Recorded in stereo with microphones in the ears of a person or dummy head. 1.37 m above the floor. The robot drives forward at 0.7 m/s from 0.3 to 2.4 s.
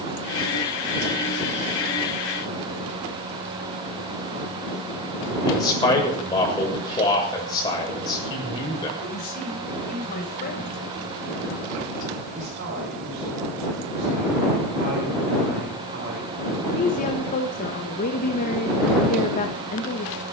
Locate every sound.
5.5 s a man speaking: 20° left (ahead or behind), 7 m
9.0 s a man speaking: 45° left (ahead or behind), 5 m
12.3 s a man speaking: 55° right (ahead or behind), 5 m
16.7 s a woman speaking: 40° left (ahead or behind), 1.3 m